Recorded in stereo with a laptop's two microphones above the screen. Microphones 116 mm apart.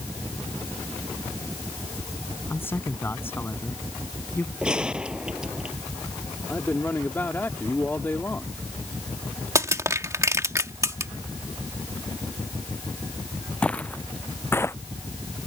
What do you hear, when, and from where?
2.5 s a man speaking: 20° left (ahead or behind)
4.6 s a gunshot: 10° right (ahead or behind)
6.5 s a man speaking: 20° left (ahead or behind)
9.6 s crushing: 25° right (ahead or behind)
13.6 s footsteps: 10° left (ahead or behind); by 14.8 s 20° left (ahead or behind)